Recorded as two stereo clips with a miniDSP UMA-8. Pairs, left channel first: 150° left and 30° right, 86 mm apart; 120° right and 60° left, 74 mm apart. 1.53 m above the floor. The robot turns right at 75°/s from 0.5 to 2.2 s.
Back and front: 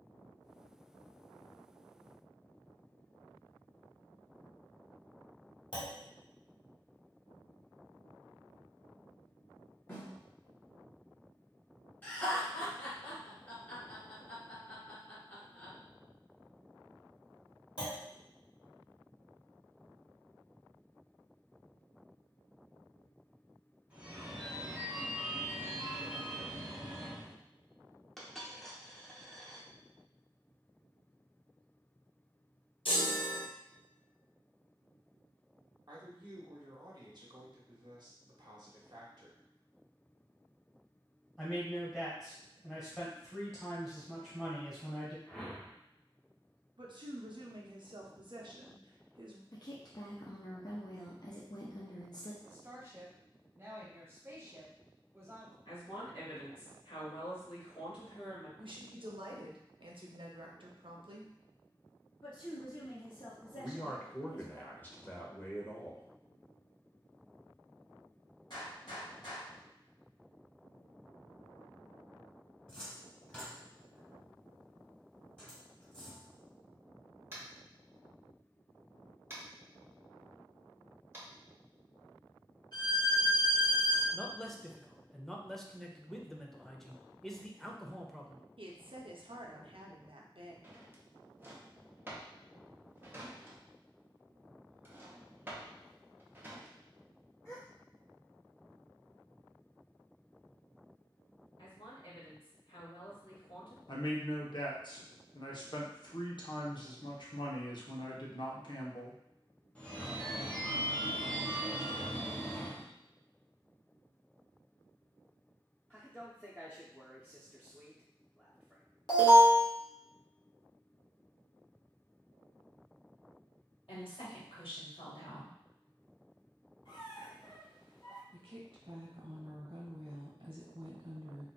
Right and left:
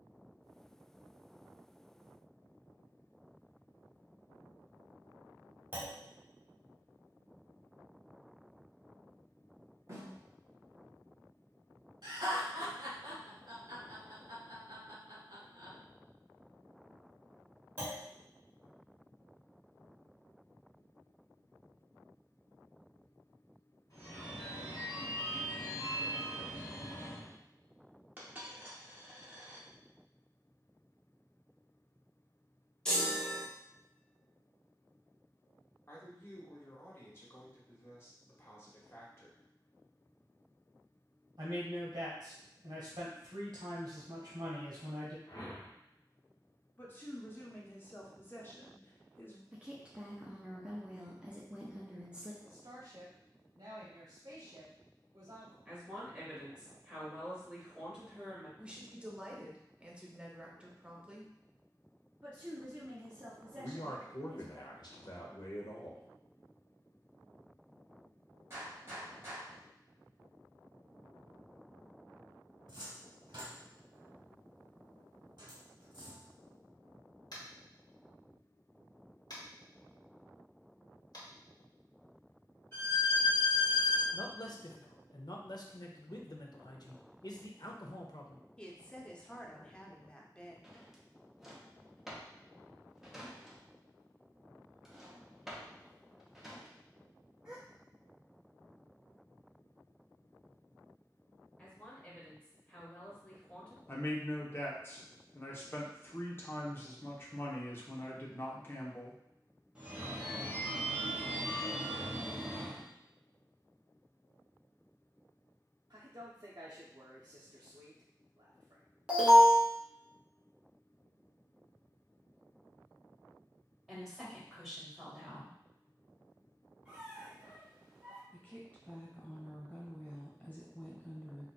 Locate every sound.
5.7 s a clunk: 125° left, 1.0 m
9.9 s a snare drum: 90° left, 1.9 m
12.0 s laughter: 80° left, 1.6 m
17.8 s a clunk: 125° left, 1.9 m
23.9 s a phone ringing: 100° right, 1.0 m
28.2 s a dropped coin: 70° left, 0.9 m
32.9 s a chime: 160° left, 0.8 m
35.9 s a man speaking: 65° right, 1.1 m
41.4 s a man speaking: 80° left, 1.1 m
45.3 s a whoosh: 125° right, 1.2 m
46.8 s a woman speaking: 60° right, 0.8 m
49.5 s a woman speaking: 135° left, 0.6 m
52.4 s a woman speaking: 40° left, 0.7 m
55.6 s a woman speaking: 140° left, 1.4 m
58.6 s a woman speaking: 15° right, 0.7 m
62.2 s a woman speaking: 125° left, 1.7 m
63.6 s a man speaking: 140° right, 0.8 m
68.5 s a gunshot: 115° left, 1.7 m
72.7 s a cupboard door: 70° left, 1.1 m
77.3 s tapping: 95° right, 1.1 m
82.7 s a violin: 175° right, 1.4 m
84.1 s a man speaking: 125° right, 0.5 m
88.6 s a woman speaking: 40° right, 0.6 m
90.6 s a drawer: 15° right, 0.6 m
97.5 s a gasp: 135° left, 1.0 m
101.6 s a woman speaking: 170° left, 1.4 m
103.9 s a man speaking: straight behind, 0.8 m
109.8 s a phone ringing: 105° left, 0.7 m
115.9 s a man speaking: 70° left, 0.6 m
119.1 s an alarm: 135° left, 1.1 m
123.9 s a woman speaking: 145° left, 1.7 m
126.8 s a squeak: 130° left, 1.9 m
128.3 s a woman speaking: 50° right, 1.2 m